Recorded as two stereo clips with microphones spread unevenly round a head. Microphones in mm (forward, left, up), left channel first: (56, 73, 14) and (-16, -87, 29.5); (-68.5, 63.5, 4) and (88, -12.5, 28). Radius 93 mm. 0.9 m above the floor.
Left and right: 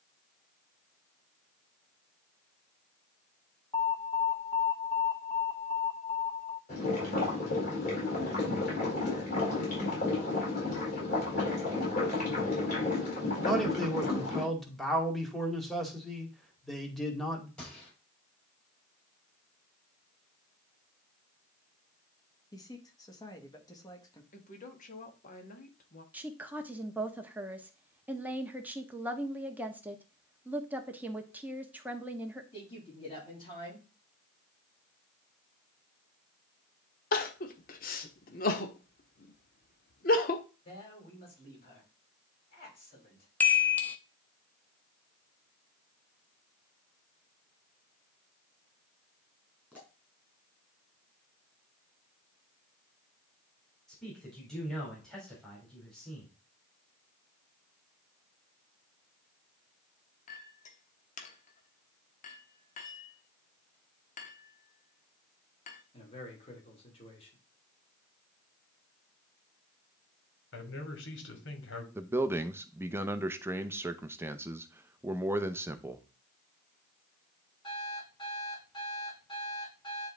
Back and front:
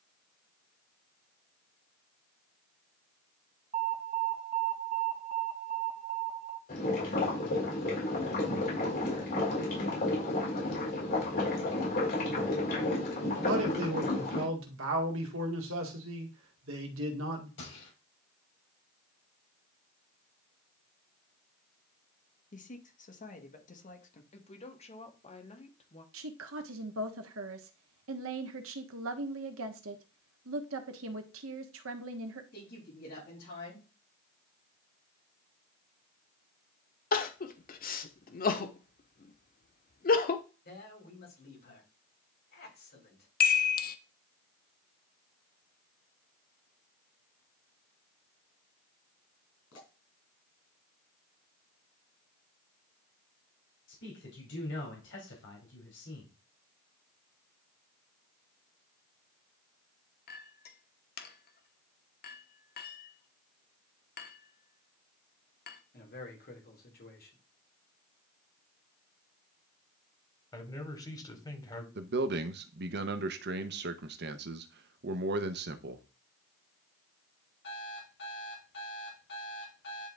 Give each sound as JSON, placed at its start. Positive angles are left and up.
{"t": 3.7, "sound": "an alarm", "azimuth_deg": 20, "distance_m": 2.5}
{"t": 6.7, "sound": "boiling", "azimuth_deg": 120, "distance_m": 4.0}
{"t": 13.4, "sound": "a man speaking", "azimuth_deg": -25, "distance_m": 2.0}
{"t": 17.6, "sound": "a gunshot", "azimuth_deg": 150, "distance_m": 6.5}
{"t": 22.5, "sound": "a man speaking", "azimuth_deg": 130, "distance_m": 1.7}
{"t": 24.3, "sound": "a woman speaking", "azimuth_deg": 105, "distance_m": 1.7}
{"t": 26.1, "sound": "a woman speaking", "azimuth_deg": -35, "distance_m": 1.2}
{"t": 32.5, "sound": "a woman speaking", "azimuth_deg": 125, "distance_m": 6.5}
{"t": 37.1, "sound": "crying", "azimuth_deg": 115, "distance_m": 0.9}
{"t": 40.6, "sound": "a man speaking", "azimuth_deg": 125, "distance_m": 5.5}
{"t": 43.4, "sound": "a chime", "azimuth_deg": 145, "distance_m": 0.7}
{"t": 49.7, "sound": "a pop", "azimuth_deg": 150, "distance_m": 4.0}
{"t": 53.9, "sound": "a man speaking", "azimuth_deg": 150, "distance_m": 3.0}
{"t": 60.3, "sound": "a clink", "azimuth_deg": 120, "distance_m": 1.0}
{"t": 65.9, "sound": "a man speaking", "azimuth_deg": 125, "distance_m": 2.5}
{"t": 70.5, "sound": "a man speaking", "azimuth_deg": 85, "distance_m": 2.5}
{"t": 72.0, "sound": "a man speaking", "azimuth_deg": -35, "distance_m": 0.9}
{"t": 77.6, "sound": "an alarm clock", "azimuth_deg": 135, "distance_m": 4.0}